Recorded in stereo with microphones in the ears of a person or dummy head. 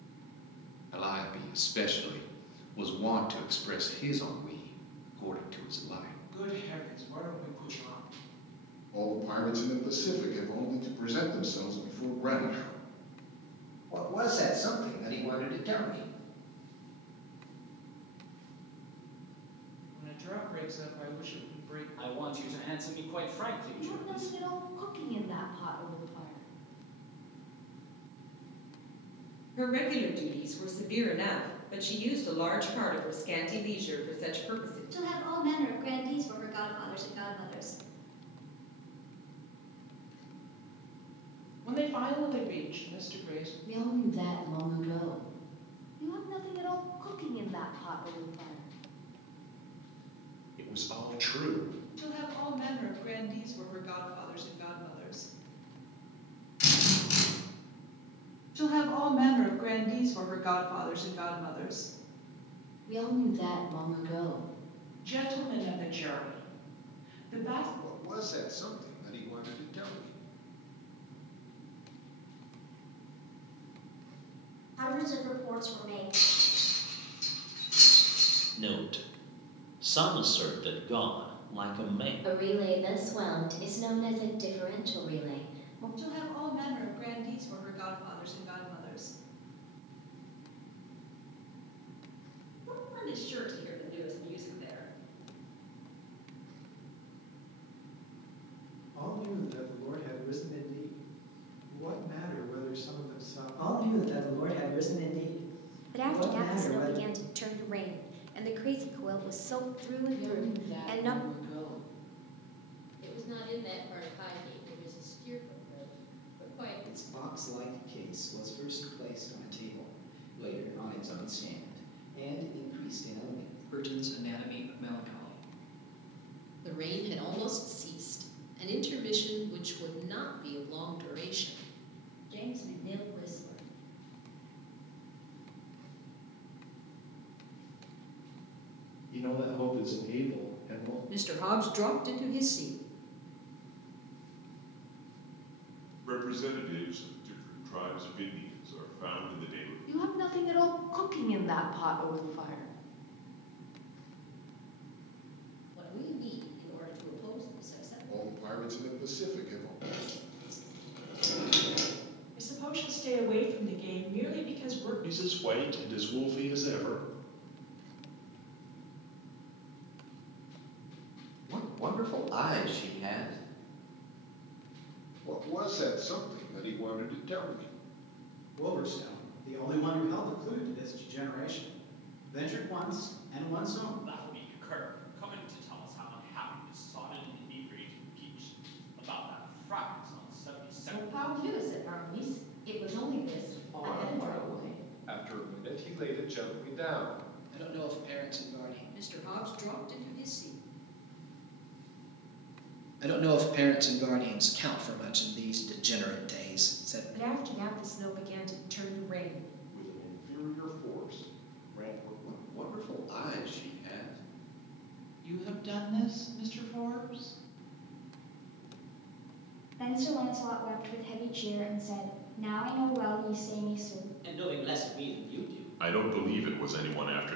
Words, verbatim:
Calliope, especially, was wont to express his ennui according to his light. Good heavens, why don't we push on? All the pirates in the Pacific have only to present themselves before Greenwich. What was that something that he wanted to tell me? When a drought breaks up, I wish it wouldn't break. I want you to answer me quite frankly, Jones. You're letting it all cooking in that pot over the fire. Her regular duties were severe enough, but she used a large part of her scanty leisure for such purposes. She'll have all manner of grandees for her godfathers and godmothers. When they finally reached Mister Gray's... We all knew that long ago. You have nothing at all cooking in that pot over the fire. It was all true. She'll have all manner of grandees for her godfathers and godmothers. She'll have all manner of grandees for her godfathers and godmothers. We all knew that long ago. Gentlemen of the jury, the bat... What was that something that he wanted to tell me? Hundreds of reports were made. Note. Some assert that God, like a man... A relay thus wound is known as a differential relay. She'll have all manner of grandees for her godfathers and godmothers. One is sure to hear the newest music there. All knew that the Lord had risen indeed. What matter whether some of them saw? All knew that the Lord had risen indeed. But after what that, the snow whether... began to turn to rain, and the crazy quilt was soaked through and through, and no... It was not in that part of Highgate where Missus Steerforth lived, but quite... Its box-like case was first placed on a table, later on its own stand, and increased in elegance. Burton's Anatomy of Melancholy. The rain had almost ceased, an intermission which would not be of long duration. James McNeill Whistler. You know that hope is an evil, Hemlock. Mister Hobbs dropped into his seat. Representatives of the different tribes of Indians are found in the neighborhood. You have nothing at all cooking in that pot over the fire. What we need in order to oppose this, I said. All the pirates in the Pacific have all... I suppose she'll stay away from the game merely because we're... Missus White and as wolfy as ever. What wonderful eyes she has. What was that something that he wanted to tell me? Wolverstone, the only one who held the clue to this degeneration, ventured once and once only. That week, Kirk, coming to tell us how unhappy this sodden inebriated peach about that fracas on seventy-second. Well, how new is it, Aramis? It was only this far, far away. After a minute, he laid it gently down. I don't know if parents and guardians... Mister Hobbs dropped into his seat. I don't know if parents and guardians count for much in these degenerate days, said... But after that, the snow began to turn to rain. With an inferior force, ran for... What wonderful eyes she has. You have done this, Mister Forbes? Then Sir Lancelot wept with heavy cheer and said, Now I know well ye say me so. And knowing less of me than you do. I don't believe it was anyone after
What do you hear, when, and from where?
0.9 s a man speaking: 50° left (ahead or behind), 0.7 m
6.3 s a woman speaking: 75° left (ahead or behind), 1.6 m
8.9 s a man speaking: 65° left (ahead or behind), 0.9 m
13.9 s a man speaking: 20° left (ahead or behind), 1.4 m
19.9 s a woman speaking: 15° right (ahead or behind), 0.7 m
22.0 s a man speaking: 15° left (ahead or behind), 1.0 m
23.8 s a woman speaking: 30° left (ahead or behind), 1.0 m
29.6 s a woman speaking: 40° left (ahead or behind), 0.9 m
34.9 s a woman speaking: 40° right (ahead or behind), 1.5 m
41.6 s a woman speaking: 10° right (ahead or behind), 1.1 m
43.6 s a woman speaking: 10° left (ahead or behind), 0.9 m
46.0 s a woman speaking: 20° left (ahead or behind), 0.7 m
50.6 s a man speaking: 45° right (ahead or behind), 0.7 m
52.0 s a woman speaking: 40° left (ahead or behind), 0.9 m
56.6 s a drill: 70° left (ahead or behind), 1.1 m
58.5 s a woman speaking: 15° left (ahead or behind), 0.8 m
62.9 s a woman speaking: 30° left (ahead or behind), 1.6 m
65.0 s a woman speaking: 50° right (ahead or behind), 1.8 m
67.8 s a man speaking: 80° left, 0.8 m
74.8 s a woman speaking: 60° right (ahead or behind), 1.8 m
76.1 s a rattle: 40° left (ahead or behind), 0.6 m
78.6 s a man speaking: 25° right (ahead or behind), 0.6 m
82.2 s a woman speaking: 20° right (ahead or behind), 1.5 m
86.0 s a woman speaking: 35° right (ahead or behind), 1.3 m
92.7 s a woman speaking: 35° right (ahead or behind), 1.6 m
98.9 s a man speaking: 60° left (ahead or behind), 0.9 m
103.6 s a man speaking: 65° left (ahead or behind), 1.2 m
105.9 s a woman speaking: 65° right (ahead or behind), 0.5 m
110.1 s a woman speaking: 30° left (ahead or behind), 0.8 m
113.0 s a woman speaking: 50° left (ahead or behind), 0.8 m
116.8 s a man speaking: 20° left (ahead or behind), 1.0 m
123.7 s a man speaking: 85° left, 0.8 m
126.6 s a woman speaking: 40° right (ahead or behind), 0.8 m
132.3 s a woman speaking: 65° left (ahead or behind), 1.9 m
139.1 s a man speaking: 45° left (ahead or behind), 0.6 m
141.1 s a woman speaking: 15° right (ahead or behind), 0.6 m
146.1 s a man speaking: 85° right, 0.9 m
149.9 s a woman speaking: 65° left (ahead or behind), 0.6 m
155.8 s a woman speaking: 65° left (ahead or behind), 0.6 m
158.1 s a man speaking: 60° right (ahead or behind), 0.7 m
159.8 s dripping: 55° left (ahead or behind), 1.1 m
162.4 s a woman speaking: 45° right (ahead or behind), 2.0 m
165.0 s a man speaking: 40° right (ahead or behind), 1.0 m
171.5 s a man speaking: 25° right (ahead or behind), 0.8 m
175.2 s a man speaking: 30° left (ahead or behind), 0.7 m
178.6 s a man speaking: 65° left (ahead or behind), 1.0 m
184.0 s a man speaking: 45° right (ahead or behind), 0.8 m
190.9 s a woman speaking: 70° right (ahead or behind), 1.2 m
193.4 s a woman speaking: 15° left (ahead or behind), 0.9 m
195.1 s a man speaking: 5° left (ahead or behind), 1.0 m
197.5 s a man speaking: 30° right (ahead or behind), 1.0 m
198.9 s a woman speaking: 50° left (ahead or behind), 0.8 m
203.0 s a man speaking: 55° right (ahead or behind), 0.5 m
207.1 s a woman speaking: 70° right (ahead or behind), 0.9 m
209.7 s a man speaking: 60° left (ahead or behind), 0.7 m
212.2 s a man speaking: 30° left (ahead or behind), 0.8 m
215.2 s a woman speaking: 5° left (ahead or behind), 1.0 m
219.8 s a woman speaking: 5° left (ahead or behind), 1.3 m
224.2 s a man speaking: 70° right (ahead or behind), 1.6 m
225.8 s a man speaking: 80° right, 0.7 m